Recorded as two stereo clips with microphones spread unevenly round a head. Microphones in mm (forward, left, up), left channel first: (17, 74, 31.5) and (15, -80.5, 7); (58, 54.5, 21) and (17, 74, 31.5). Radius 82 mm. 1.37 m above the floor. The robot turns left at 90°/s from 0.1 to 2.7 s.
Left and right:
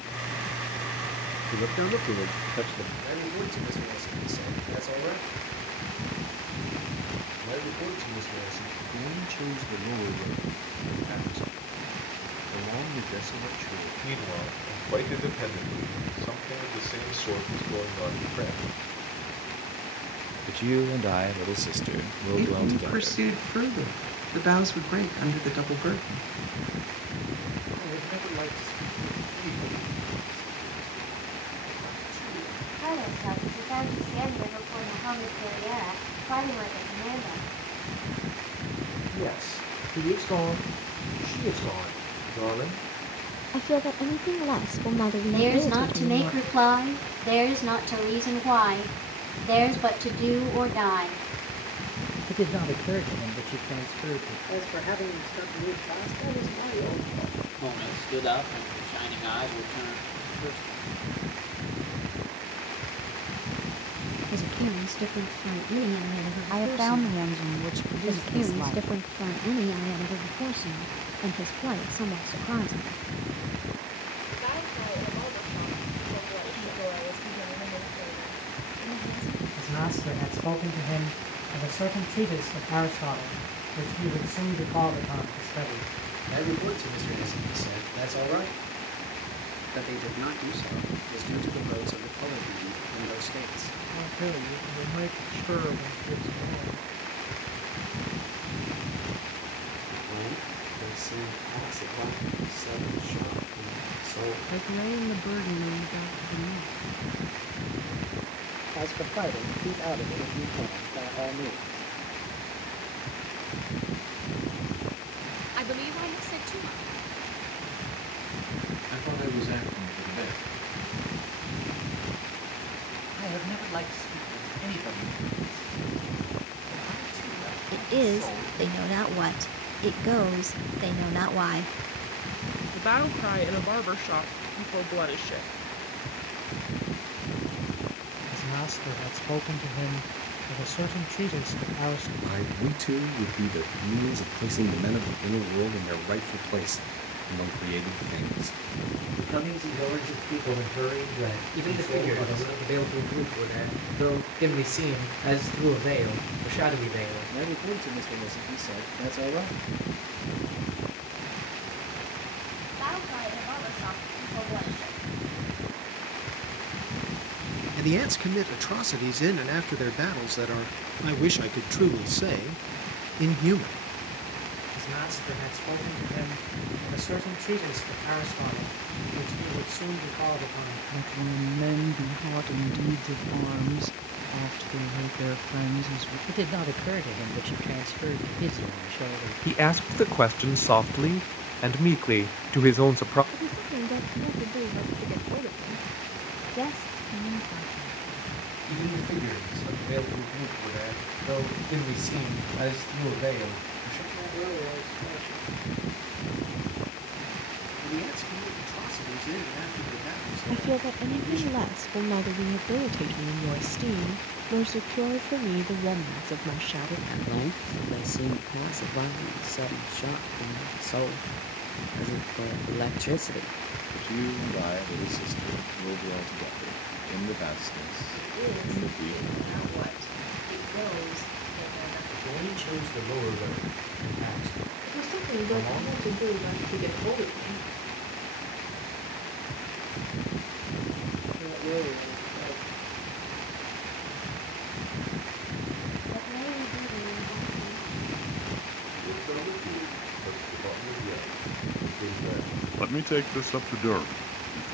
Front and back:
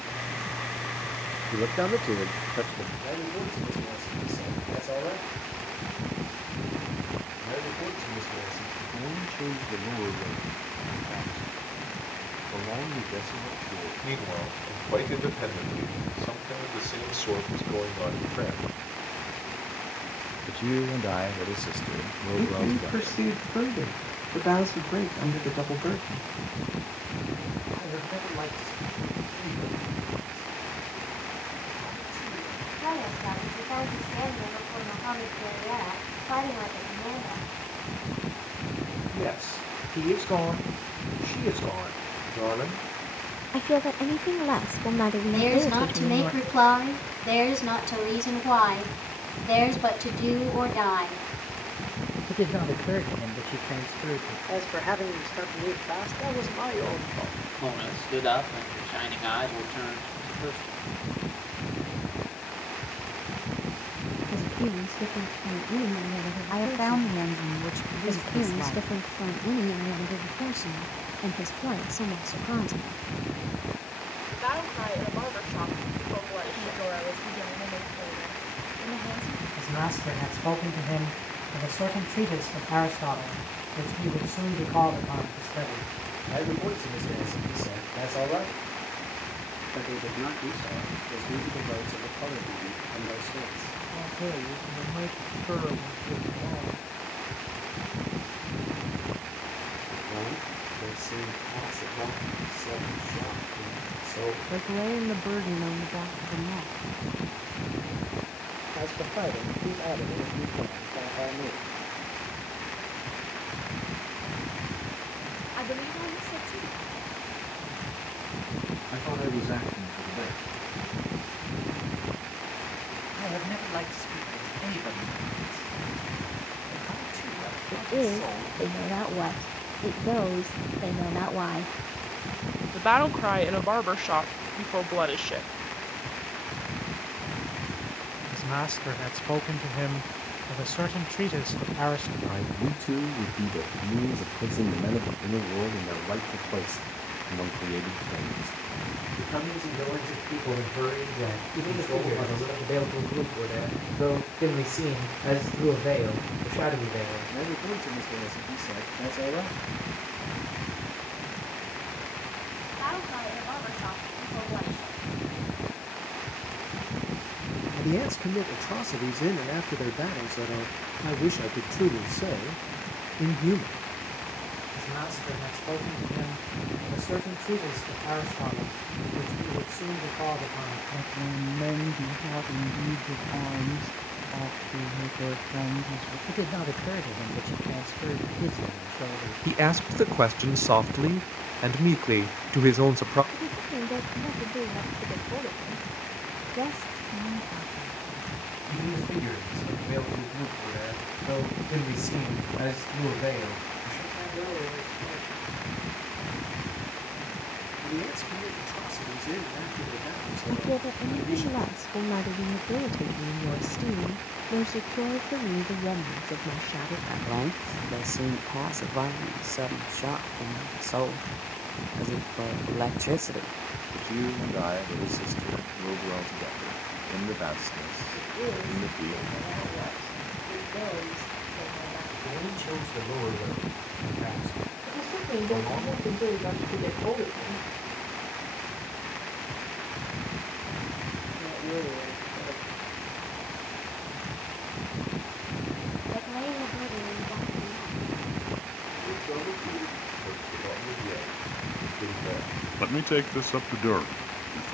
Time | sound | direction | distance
1.5 | a man speaking | 105° left | 1.3 m
3.0 | a man speaking | 70° right | 5.5 m
7.4 | a man speaking | 40° right | 6 m
8.8 | a man speaking | 115° right | 2 m
14.0 | a man speaking | 10° left | 6 m
20.5 | a man speaking | 85° right | 0.8 m
22.4 | a woman speaking | 90° right | 2.5 m
27.7 | a man speaking | 50° right | 9.5 m
32.8 | a woman speaking | 10° right | 8 m
39.1 | a man speaking | 15° left | 3.5 m
43.5 | a woman speaking | 25° left | 0.9 m
45.3 | a woman speaking | 15° right | 9 m
52.3 | a man speaking | 10° left | 1.8 m
54.5 | a man speaking | 45° left | 3 m
57.6 | a man speaking | 30° left | 4.5 m
64.3 | a woman speaking | 85° right | 2 m
66.5 | a woman speaking | 25° right | 1.0 m
68.1 | a woman speaking | 10° right | 1.1 m
74.3 | a woman speaking | 40° left | 5 m
76.6 | a woman speaking | 30° left | 3 m
79.6 | a man speaking | 15° left | 6 m
86.2 | a man speaking | 80° right | 7.5 m
89.7 | a man speaking | 95° right | 3.5 m
93.9 | a man speaking | 110° right | 1.3 m
99.9 | a man speaking | 50° right | 4.5 m
104.5 | a woman speaking | 115° left | 0.6 m
108.8 | a man speaking | 170° right | 2.5 m
115.6 | a woman speaking | 65° right | 1.2 m
118.9 | a man speaking | 65° right | 8.5 m
123.2 | a man speaking | 5° left | 7 m
127.7 | a woman speaking | 100° right | 0.7 m
132.7 | a woman speaking | 85° left | 0.6 m
138.3 | a man speaking | 35° left | 1.0 m
142.2 | a man speaking | 95° right | 1.9 m
149.2 | a man speaking | 45° right | 7 m
151.6 | a man speaking | 70° right | 5 m
157.3 | a man speaking | 45° right | 1.6 m
162.7 | a woman speaking | 20° right | 8.5 m
167.8 | a man speaking | 75° right | 0.9 m
174.7 | a man speaking | 70° right | 3.5 m
180.9 | a woman speaking | 115° right | 0.6 m
186.3 | a man speaking | 50° right | 0.8 m
189.4 | a man speaking | 170° left | 0.6 m
193.3 | a woman speaking | 125° right | 0.6 m
196.4 | a woman speaking | 170° left | 1.3 m
198.7 | a man speaking | 30° right | 7 m
204.1 | a man speaking | 50° right | 10 m
207.8 | a man speaking | 5° right | 8 m
210.5 | a woman speaking | 40° right | 0.5 m
217.1 | a man speaking | 130° left | 0.7 m
223.9 | a man speaking | 135° left | 1.1 m
228.1 | a woman speaking | 85° right | 5.5 m
232.1 | a man speaking | 45° right | 7 m
234.9 | a woman speaking | 55° right | 6 m
241.4 | a man speaking | 65° right | 3.5 m
246.1 | a woman speaking | 40° left | 3 m
249.0 | a man speaking | 55° right | 5 m
252.8 | a man speaking | 15° left | 0.7 m